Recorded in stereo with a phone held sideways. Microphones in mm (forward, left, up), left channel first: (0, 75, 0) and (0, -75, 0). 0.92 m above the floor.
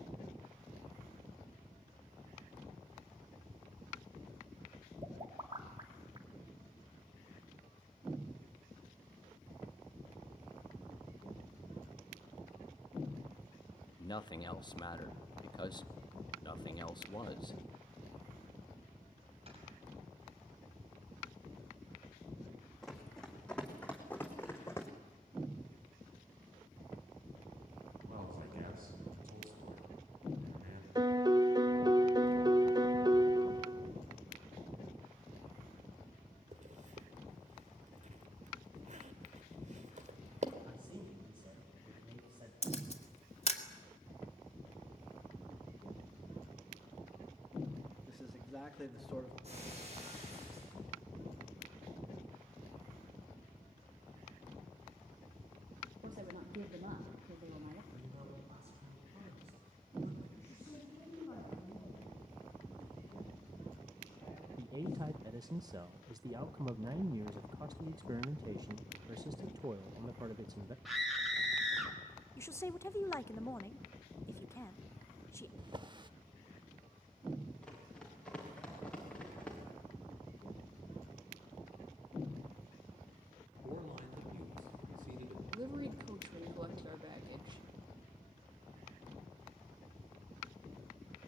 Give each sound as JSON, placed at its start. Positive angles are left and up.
{"t": 5.0, "sound": "a pop", "side_deg": -35, "distance_m": 2.0}
{"t": 14.0, "sound": "a man speaking", "side_deg": 30, "distance_m": 1.0}
{"t": 19.5, "sound": "snoring", "side_deg": -40, "distance_m": 6.5}
{"t": 22.8, "sound": "running footsteps", "side_deg": 0, "distance_m": 4.0}
{"t": 28.1, "sound": "a man speaking", "side_deg": -70, "distance_m": 7.5}
{"t": 30.9, "sound": "a piano", "side_deg": -25, "distance_m": 0.7}
{"t": 36.5, "sound": "a zipper", "side_deg": -50, "distance_m": 1.7}
{"t": 40.6, "sound": "a man speaking", "side_deg": -40, "distance_m": 4.5}
{"t": 42.6, "sound": "a camera shutter", "side_deg": 45, "distance_m": 2.0}
{"t": 48.1, "sound": "a man speaking", "side_deg": 0, "distance_m": 1.4}
{"t": 49.4, "sound": "breaking glass", "side_deg": -45, "distance_m": 10.0}
{"t": 56.0, "sound": "a woman speaking", "side_deg": -60, "distance_m": 1.5}
{"t": 57.9, "sound": "a man speaking", "side_deg": -50, "distance_m": 6.5}
{"t": 60.4, "sound": "a woman speaking", "side_deg": 15, "distance_m": 10.0}
{"t": 64.6, "sound": "a man speaking", "side_deg": -25, "distance_m": 0.5}
{"t": 70.8, "sound": "a scream", "side_deg": 0, "distance_m": 2.0}
{"t": 72.4, "sound": "a woman speaking", "side_deg": 20, "distance_m": 0.7}
{"t": 75.6, "sound": "a drawer", "side_deg": -30, "distance_m": 0.6}
{"t": 77.6, "sound": "running footsteps", "side_deg": 5, "distance_m": 8.5}
{"t": 83.6, "sound": "a man speaking", "side_deg": -60, "distance_m": 2.5}
{"t": 85.5, "sound": "a woman speaking", "side_deg": -30, "distance_m": 1.6}